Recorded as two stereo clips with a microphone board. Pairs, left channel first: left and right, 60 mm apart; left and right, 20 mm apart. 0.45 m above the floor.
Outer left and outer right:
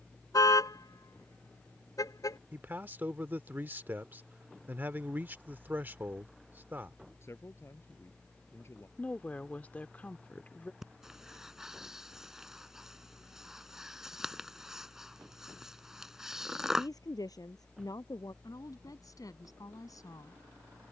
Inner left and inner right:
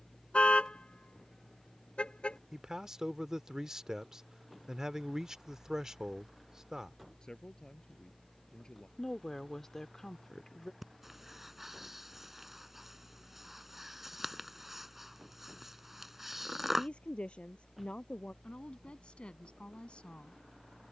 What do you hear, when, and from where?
0.3 s a car horn: 85° left; by 2.4 s 70° left (ahead or behind)
2.5 s a man speaking: 30° right (ahead or behind)
7.2 s a man speaking: 45° left (ahead or behind)
9.0 s a woman speaking: 25° left (ahead or behind)
10.8 s breathing: 5° right (ahead or behind)
16.8 s a woman speaking: 85° left
18.4 s a woman speaking: 75° left (ahead or behind)